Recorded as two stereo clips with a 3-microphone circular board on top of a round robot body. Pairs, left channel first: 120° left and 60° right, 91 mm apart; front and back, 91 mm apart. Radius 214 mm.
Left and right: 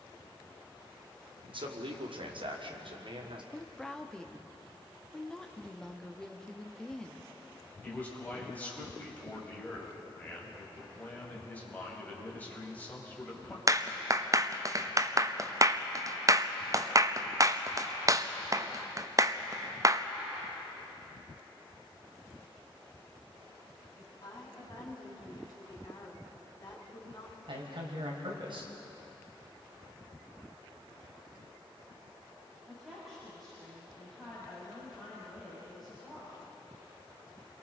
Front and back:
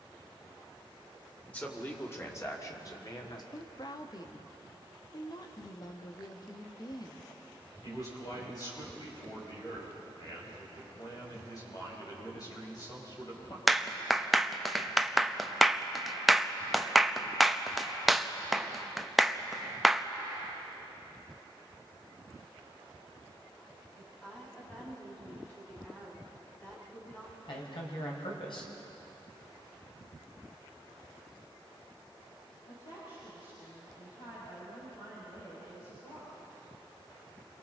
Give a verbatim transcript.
In some legal transactions, a man has. We're browbeaten. We're not any longer real human beings. He was gliding swiftly toward the earth, and the plan in his mind of administering some sort of punishment. I didn't come here on purpose.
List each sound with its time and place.
1.5 s a man speaking: 70° right, 3 m; by 3.4 s 40° right, 3 m
3.5 s a woman speaking: 40° left, 1.6 m
7.8 s a man speaking: 50° left, 6 m
13.7 s a clap: 90° right, 1.1 m
23.9 s a woman speaking: 75° left, 7 m
27.5 s a man speaking: 30° right, 4.5 m
32.7 s a woman speaking: 30° left, 6.5 m